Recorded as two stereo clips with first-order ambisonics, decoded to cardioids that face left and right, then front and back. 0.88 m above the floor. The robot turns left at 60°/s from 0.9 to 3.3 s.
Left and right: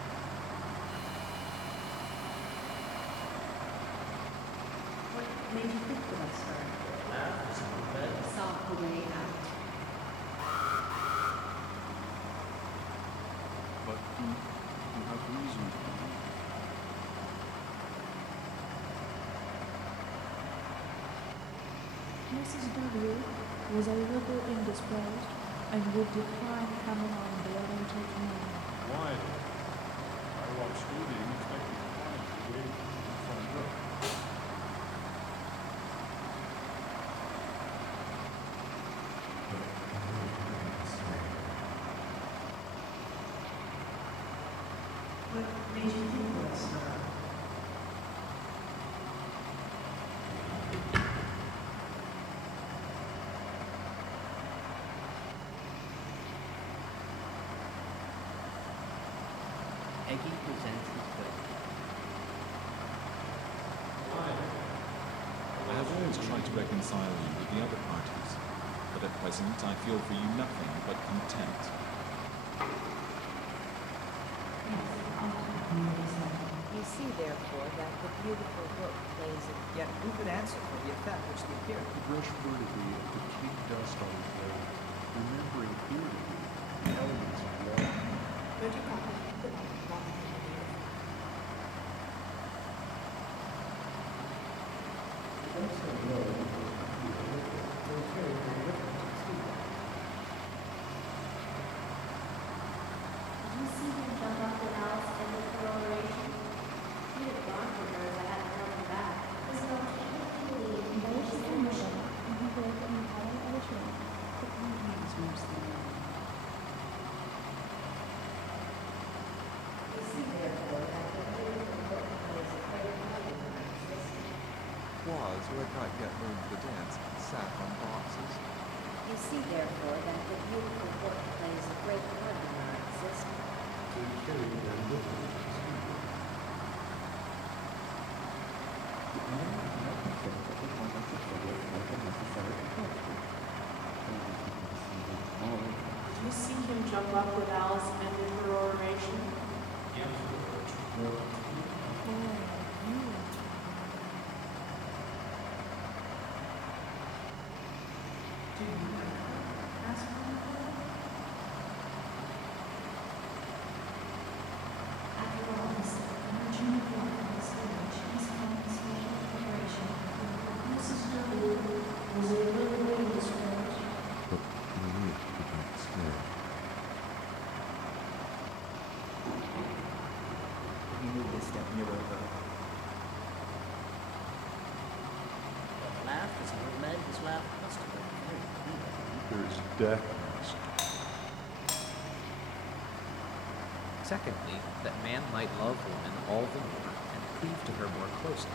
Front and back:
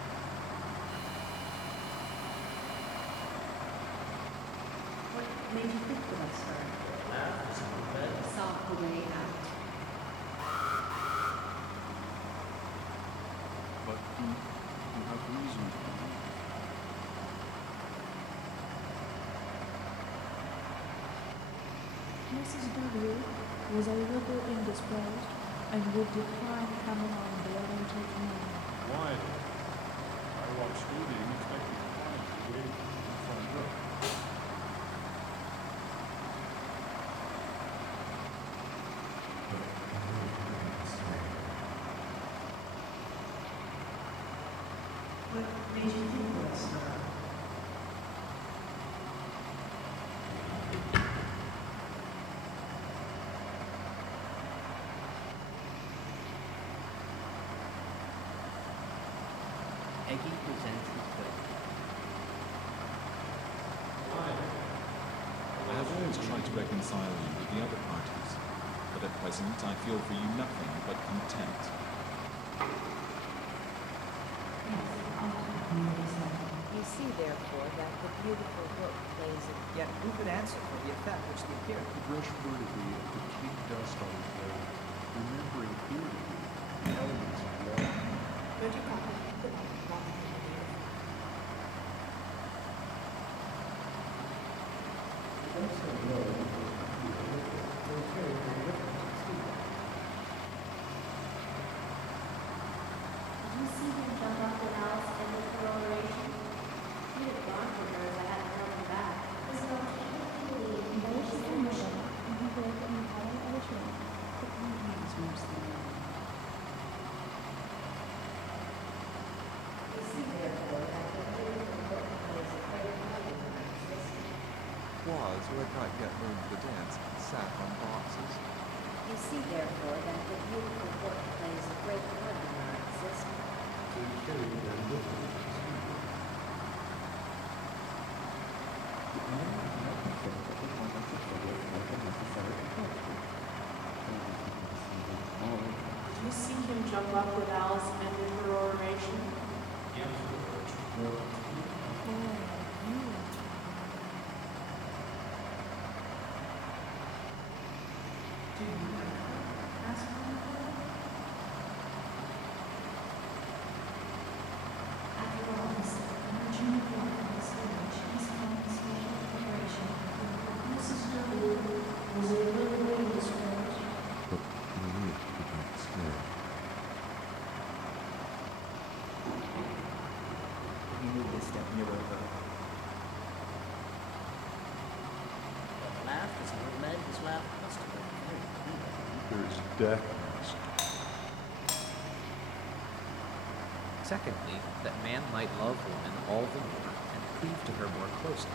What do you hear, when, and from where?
5.1 s a woman speaking: 145° left, 1.4 m
6.8 s a man speaking: 10° right, 3.5 m
8.2 s a woman speaking: 150° right, 1.7 m
10.4 s an alarm: 65° left, 2 m
13.8 s a man speaking: 30° left, 0.9 m
17.2 s a whoosh: 115° left, 1.4 m
22.3 s a woman speaking: 45° right, 0.9 m
28.8 s a man speaking: 150° left, 1.4 m
34.0 s a snare drum: 25° left, 1.3 m
39.5 s a man speaking: 175° right, 4.5 m
45.3 s a woman speaking: 10° left, 10 m
50.3 s a drawer: 10° right, 1.7 m
60.0 s a man speaking: 130° right, 1.1 m
64.0 s a man speaking: 130° right, 8 m
65.7 s a man speaking: 85° right, 0.8 m
72.5 s knocking: 145° left, 0.7 m
74.7 s a woman speaking: 125° right, 9 m
76.7 s a woman speaking: straight ahead, 0.7 m
79.7 s a man speaking: 160° left, 1.4 m
82.0 s a man speaking: 105° right, 1.1 m
86.8 s hammering: 90° right, 4.5 m
88.6 s a woman speaking: 150° left, 2.5 m
95.4 s a man speaking: 145° right, 7 m
97.8 s a man speaking: 50° left, 3 m
103.4 s a woman speaking: 170° right, 1.9 m
109.5 s a woman speaking: 70° right, 6.5 m
110.9 s a woman speaking: 130° right, 1.0 m
114.6 s a woman speaking: 55° left, 1.3 m
119.9 s a woman speaking: 115° right, 8 m
125.0 s a woman speaking: 170° left, 0.6 m
129.1 s a woman speaking: 95° right, 1.5 m
133.9 s a man speaking: 105° right, 3 m
139.1 s a man speaking: 30° right, 1.5 m
146.1 s a woman speaking: 125° right, 3 m
149.9 s a man speaking: 115° right, 5.5 m
152.1 s a woman speaking: 125° right, 1.1 m
158.6 s a woman speaking: 90° left, 4.5 m
165.2 s a woman speaking: 115° right, 7 m
170.6 s a woman speaking: 115° right, 9.5 m
174.3 s a man speaking: 80° left, 0.6 m
179.2 s running footsteps: 130° right, 7 m; by 182.0 s 145° right, 6 m
181.0 s a man speaking: 15° left, 1.0 m
185.8 s a man speaking: 40° right, 1.2 m
189.3 s a man speaking: 35° right, 0.7 m
190.8 s a doorbell: 30° left, 1.6 m
194.0 s a man speaking: 125° left, 0.7 m